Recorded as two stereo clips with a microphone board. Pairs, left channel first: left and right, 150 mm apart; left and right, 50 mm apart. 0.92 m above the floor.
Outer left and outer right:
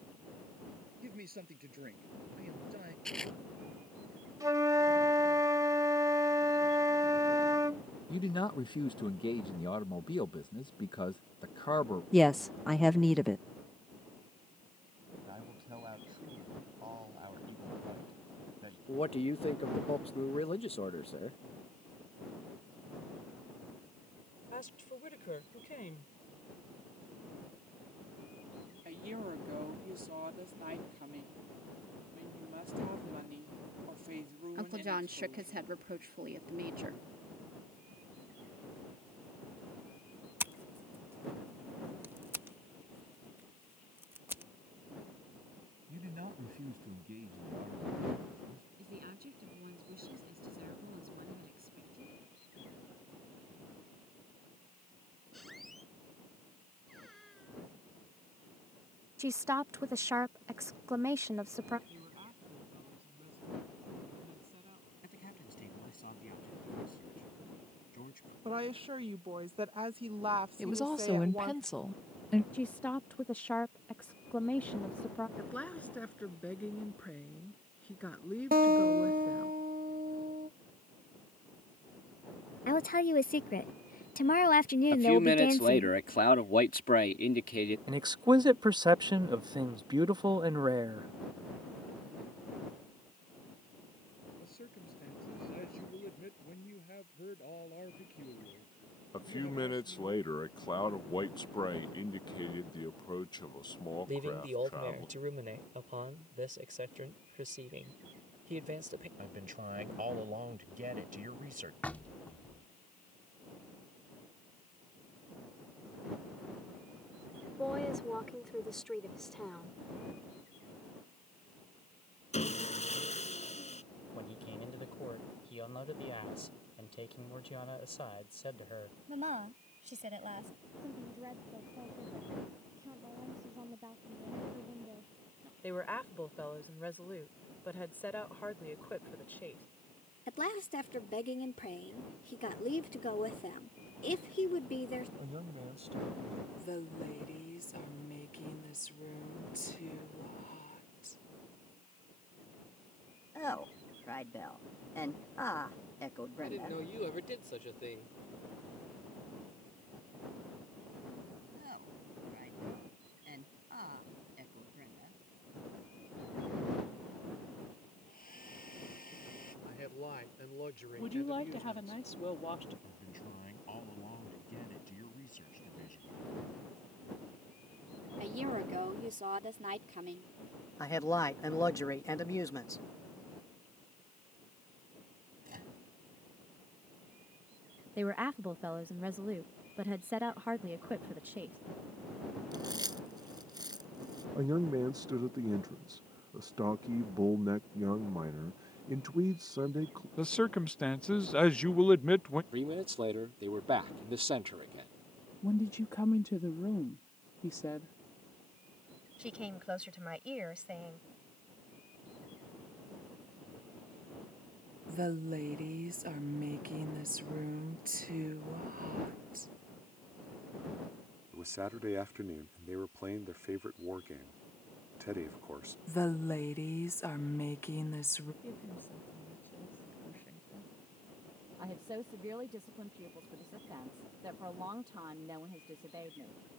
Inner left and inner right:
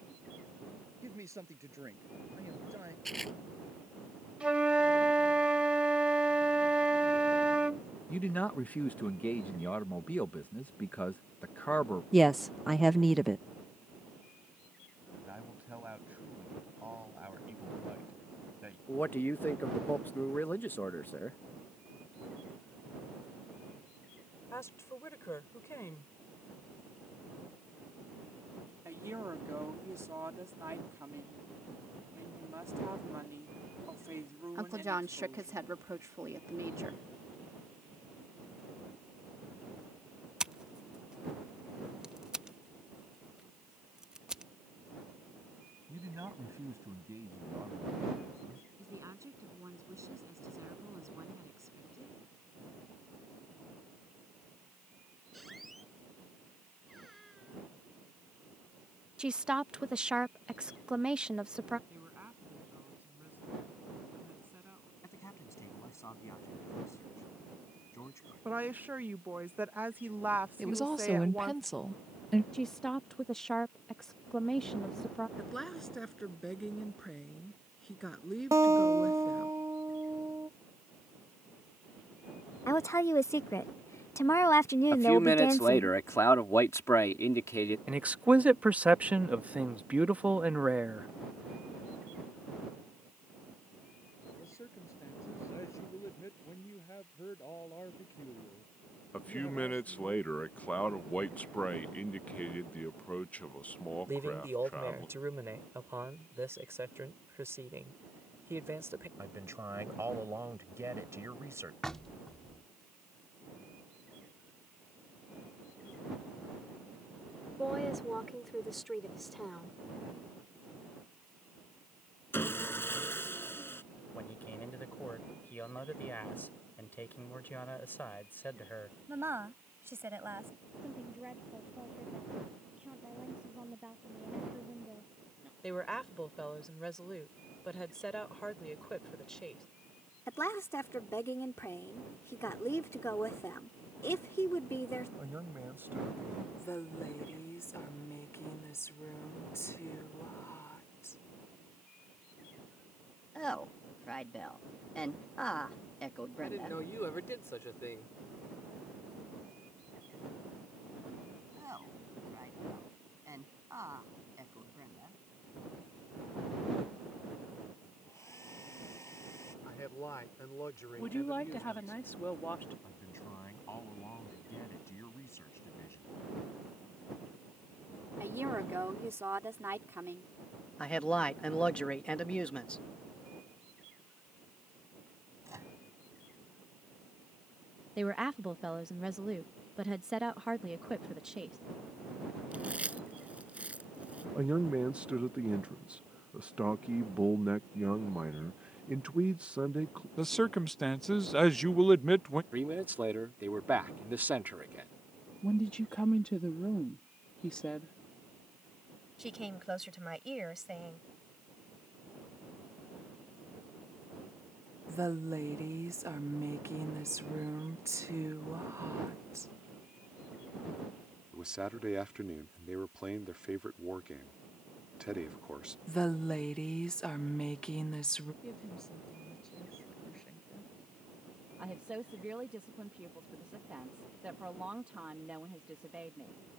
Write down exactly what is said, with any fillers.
Give me something to drink. You do not refuse to engage in the automobile business because the carburetor... Yes, I have need of it. I will tell our truth of all our evil plight. What do you think of the Pope's new religious order, sir? Asked for Whitaker, who came. A year ago, he saw the night coming, and he must have money, or face ruin. Uncle John shook his head reproachfully at the Major. You do not refuse to engage in automobile business. Is the object of one's wishes as desirable as one had expected? She stopped with a sharp exclamation of surprise. They were after the fellow from set out. At the captain's table, I saw the object of George. But I assure you, boys, that as he laughs, it was also in pencil. And she stopped with a sharp exclamation of surprise. At last, after begging and praying, he got leave to go with them. I will tell you a secret. Tomorrow afternoon, a few minutes later, a cloud of white spray indicated an exquisite perception of things beautiful and rare. The circumstances, as you will admit when you have heard all, are peculiar. A few minutes later, a cloud of white spray indicated the approach of a small craft. Leaving the old man to ruminate upon this eccentric proceeding, he advanced a pace. I've been trying all along to get it to your research. The boy is walking through the street of his town. When he came into the court, he unloaded the ass, and taking Morgiana aside, said to her, "Mamma," she said at last. Something dreadful told her that Count Valence was on the balcony and at her window. They were affable fellows and resolute, but had set out hardly equipped for the chase. At last, after begging and praying, he got leave to go with them, if he would be there. A young man stood. The ladies are making this room too hot. Oh, cried Belle. And ah, echoed Brenda. I didn't know you ever did such a thing. Oh, cried Belle. And ah, echoed Brenda. I had light and luxury. Would you like to have a nice, well-washed... I've been trying all along to get it to your research division. A year ago, you saw this night coming. I had light and luxury and amusements. They were affable fellows and resolute, but had set out hardly equipped for the chase. A young man stood at the entrance, a stocky, bull-necked young miner in tweed Sunday clothes. The circumstances, as you will admit, when... Three minutes later, they were back in the center again. When did you come into the room? He said. She came closer to my ear, saying, "The ladies are making this room too hot." It was Saturday afternoon, and they were playing their favorite war game. Teddy, of course. "The ladies are making this room..." Give him something, Richard, Grushenka. I have so severely disciplined pupils for this offense that for a long time no one has disobeyed me.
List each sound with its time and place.
1.0 s a man speaking: 80° right
3.0 s a camera shutter: 5° left (ahead or behind)
4.4 s a flute: 20° right (ahead or behind)
8.1 s a man speaking: 30° left (ahead or behind)
12.1 s a woman speaking: centre (ahead or behind)
15.2 s a man speaking: 30° right (ahead or behind)
18.9 s a man speaking: 40° left (ahead or behind)
24.5 s a woman speaking: 65° left (ahead or behind)
28.9 s a woman speaking: 70° right (ahead or behind)
34.5 s a woman speaking: 80° right
40.4 s scissors: 15° right (ahead or behind)
45.9 s a man speaking: 70° right (ahead or behind)
48.8 s a woman speaking: 85° right
55.3 s a squeak: centre (ahead or behind)
59.2 s a woman speaking: 20° right (ahead or behind)
61.9 s a woman speaking: 40° right (ahead or behind)
65.0 s a man speaking: 75° left (ahead or behind)
68.5 s a woman speaking: 35° right (ahead or behind)
70.6 s a woman speaking: 5° left (ahead or behind)
72.5 s a woman speaking: 10° left (ahead or behind)
75.4 s a woman speaking: 10° left (ahead or behind)
78.5 s a guitar: 80° right
82.7 s a woman speaking: 70° left (ahead or behind)
84.9 s a man speaking: 70° left (ahead or behind)
87.9 s a man speaking: 30° right (ahead or behind)
94.4 s a man speaking: 90° left
99.1 s a man speaking: 30° left (ahead or behind)
104.1 s a man speaking: 60° right (ahead or behind)
109.2 s a man speaking: 65° right (ahead or behind)
111.8 s knocking: 10° left (ahead or behind)
117.6 s a woman speaking: 5° left (ahead or behind)
122.3 s sawing: 50° left (ahead or behind)
124.2 s a man speaking: 40° left (ahead or behind)
129.1 s a woman speaking: 55° right (ahead or behind)
130.8 s a woman speaking: 20° right (ahead or behind)
135.6 s a woman speaking: 10° left (ahead or behind)
140.3 s a woman speaking: 60° left (ahead or behind)
145.2 s a man speaking: 45° right (ahead or behind)
146.6 s a woman speaking: 60° left (ahead or behind)
153.3 s a woman speaking: 15° left (ahead or behind)
156.4 s a man speaking: 60° left (ahead or behind)
161.6 s a woman speaking: 80° right
168.1 s a hair dryer: 75° left (ahead or behind)
169.7 s a man speaking: 85° left
171.0 s a woman speaking: 45° left (ahead or behind)
172.8 s a man speaking: 60° left (ahead or behind)
178.2 s a woman speaking: 55° right (ahead or behind)
180.8 s a man speaking: 20° left (ahead or behind)
185.4 s a microwave: 70° right (ahead or behind)
188.0 s a woman speaking: 10° right (ahead or behind)
192.5 s chewing: 25° right (ahead or behind)
194.3 s a man speaking: 25° right (ahead or behind)
200.2 s a man speaking: 5° left (ahead or behind)
202.5 s a man speaking: 35° right (ahead or behind)
205.4 s a woman speaking: 20° left (ahead or behind)
209.2 s a woman speaking: 5° right (ahead or behind)
214.9 s a woman speaking: 70° right (ahead or behind)
221.3 s a man speaking: 15° right (ahead or behind)
225.9 s a woman speaking: 15° left (ahead or behind)
228.4 s a woman speaking: 10° left (ahead or behind)
231.6 s a woman speaking: 25° right (ahead or behind)